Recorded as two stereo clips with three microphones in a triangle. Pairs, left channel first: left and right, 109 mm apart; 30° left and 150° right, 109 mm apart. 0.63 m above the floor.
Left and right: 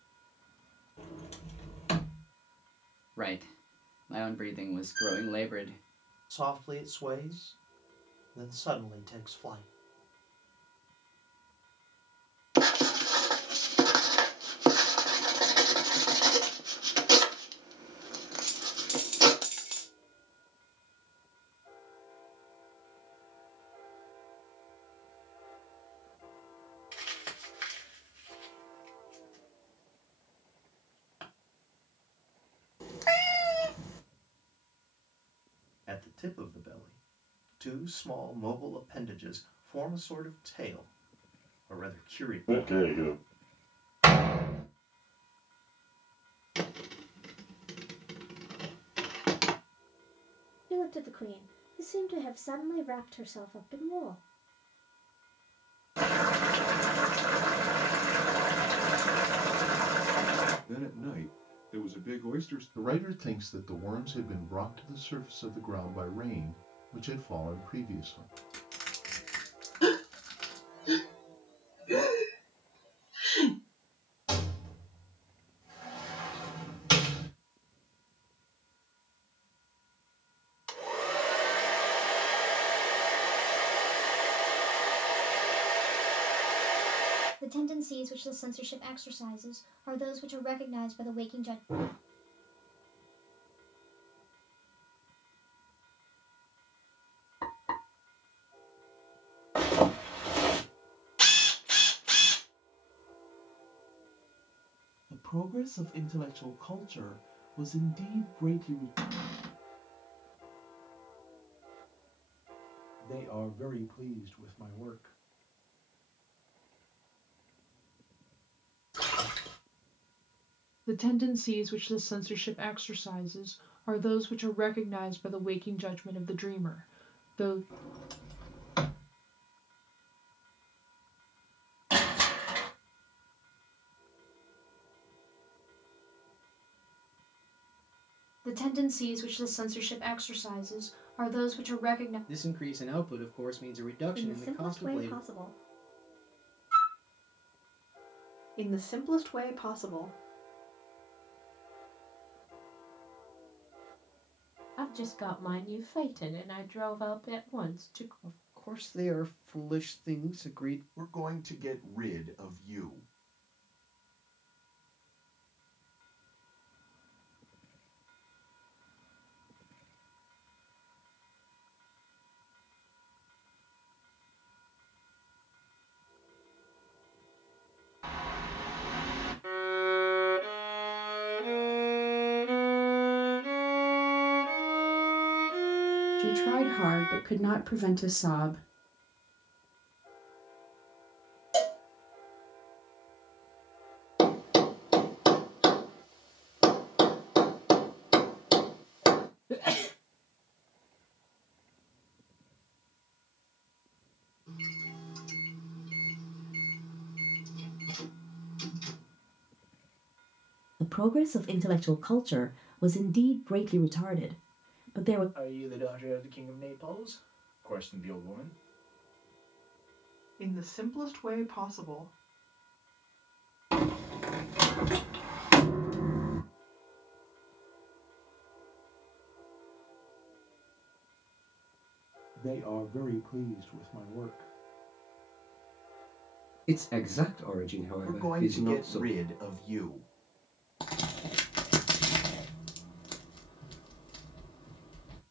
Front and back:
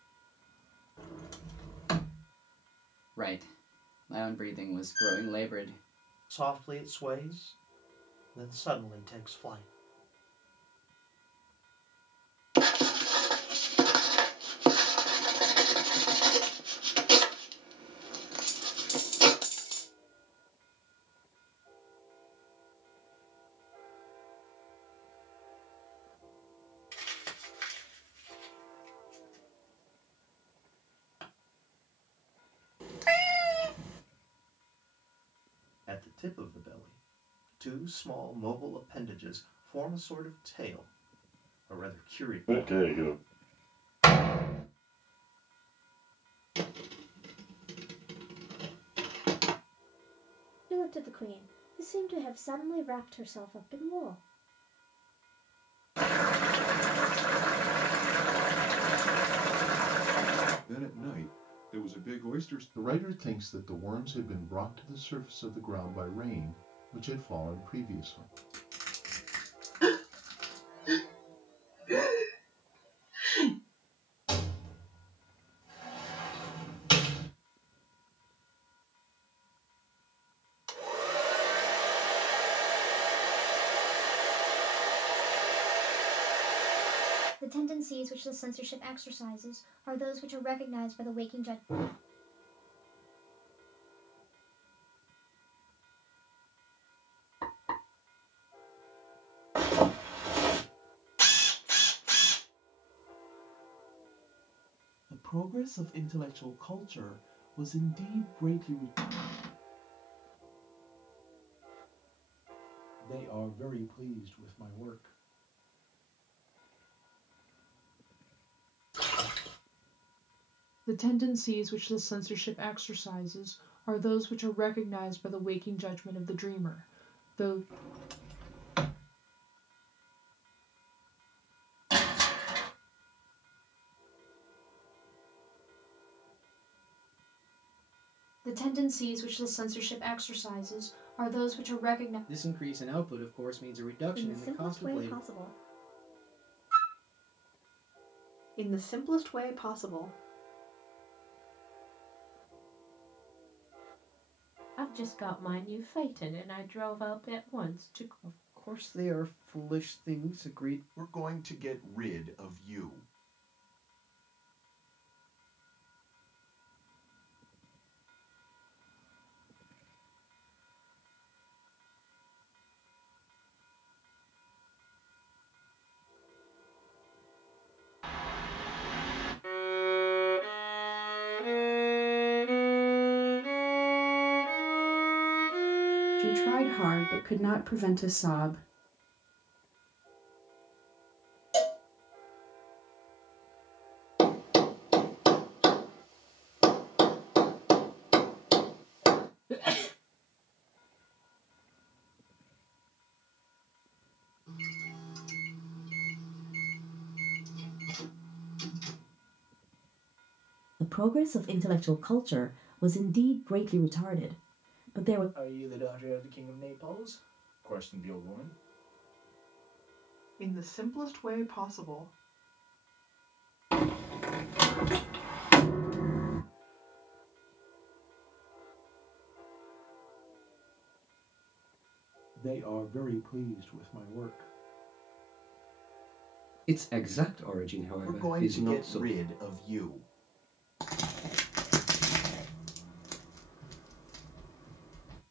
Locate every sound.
1.0 s a sliding door: 85° left, 0.6 m
3.2 s a man speaking: 20° left, 0.7 m
5.0 s a squeak: 40° left, 1.1 m
6.3 s a man speaking: 40° right, 1.1 m
12.6 s writing: 130° right, 0.5 m
18.5 s a dropped coin: 10° right, 0.9 m
26.9 s crumpling: 25° right, 1.5 m
32.8 s a cat meowing: 140° left, 0.6 m
35.9 s a man speaking: straight behind, 1.3 m
42.5 s a rattle: 105° left, 1.3 m
44.0 s a door slam: 25° right, 1.2 m
46.5 s a thud: 175° right, 0.6 m
50.7 s a woman speaking: 140° left, 0.9 m
56.0 s boiling: 35° right, 1.5 m
60.7 s a man speaking: 45° right, 0.9 m
62.8 s a man speaking: 130° right, 1.5 m
68.4 s crushing: 170° left, 1.3 m
69.8 s a gasp: 105° left, 0.5 m
74.3 s a rattle: 55° left, 1.4 m
80.7 s a hair dryer: 170° left, 1.0 m
87.4 s a woman speaking: 80° right, 1.0 m
91.7 s a thud: 30° right, 1.0 m
97.4 s frying: 50° left, 1.5 m
99.5 s a zipper: 155° left, 1.3 m
101.2 s a drill: 20° left, 0.8 m
105.1 s a woman speaking: 60° left, 1.5 m
109.0 s a cupboard door: 30° right, 1.2 m
113.0 s a man speaking: 30° left, 1.0 m
118.9 s a splash: 50° left, 0.8 m
120.9 s a woman speaking: 30° left, 0.6 m
127.7 s a sliding door: 130° left, 0.5 m
131.9 s crushing: 150° right, 1.4 m
138.4 s a woman speaking: 15° right, 1.4 m
142.3 s a man speaking: straight behind, 0.7 m
144.2 s a woman speaking: 5° right, 0.6 m
146.7 s a flute: 155° left, 1.5 m
148.6 s a woman speaking: 60° left, 0.9 m
154.8 s a woman speaking: 75° left, 0.7 m
158.2 s a man speaking: 170° left, 0.6 m
161.0 s a man speaking: 60° right, 1.0 m
178.0 s a bird: 60° right, 1.0 m
179.4 s a violin: 30° right, 0.6 m
186.2 s a woman speaking: 80° left, 0.8 m
191.5 s a cowbell: 35° left, 1.0 m
194.2 s a thud: 55° left, 1.0 m
199.5 s a sneeze: 80° left, 0.5 m
204.5 s a microwave: 65° left, 1.4 m
210.8 s a woman speaking: straight behind, 0.6 m
215.3 s a man speaking: 155° right, 1.3 m
220.4 s a woman speaking: 15° right, 1.5 m
223.7 s a door slam: 30° right, 0.7 m
232.4 s a man speaking: 75° left, 0.7 m
236.7 s a man speaking: 115° left, 0.6 m
238.0 s a man speaking: 15° left, 1.1 m
240.8 s a crack: 80° left, 0.6 m